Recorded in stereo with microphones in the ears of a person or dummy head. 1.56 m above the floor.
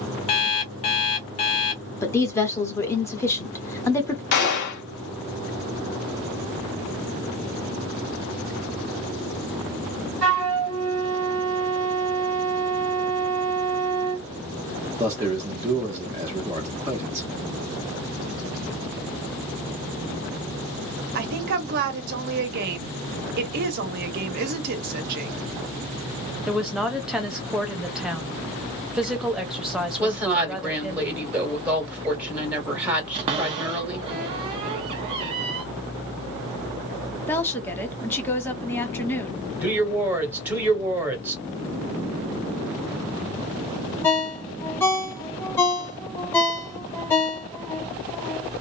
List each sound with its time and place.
0.3 s an alarm clock: 25° left (ahead or behind), 0.7 m
2.0 s a woman speaking: 15° left (ahead or behind), 0.6 m
4.3 s a gunshot: 55° left (ahead or behind), 0.8 m
10.2 s a flute: 5° left (ahead or behind), 1.1 m
15.0 s a man speaking: 20° right (ahead or behind), 0.9 m
21.1 s a woman speaking: 60° right (ahead or behind), 1.1 m
26.5 s a woman speaking: 5° right (ahead or behind), 0.7 m
30.0 s a woman speaking: 10° right (ahead or behind), 1.4 m
33.1 s a cupboard door: 25° right (ahead or behind), 0.5 m
37.3 s a woman speaking: 10° left (ahead or behind), 0.8 m
39.6 s a man speaking: 10° right (ahead or behind), 1.5 m
44.0 s a ringtone: 10° left (ahead or behind), 0.6 m